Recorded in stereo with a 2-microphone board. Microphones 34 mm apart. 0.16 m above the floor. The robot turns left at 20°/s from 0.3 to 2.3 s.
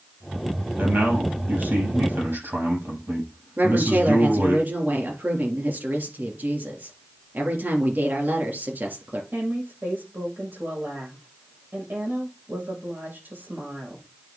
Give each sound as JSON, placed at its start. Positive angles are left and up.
{"t": 0.8, "sound": "a man speaking", "azimuth_deg": -55, "distance_m": 6.0}
{"t": 3.6, "sound": "a woman speaking", "side_deg": -65, "distance_m": 3.0}
{"t": 9.3, "sound": "a woman speaking", "side_deg": -70, "distance_m": 6.5}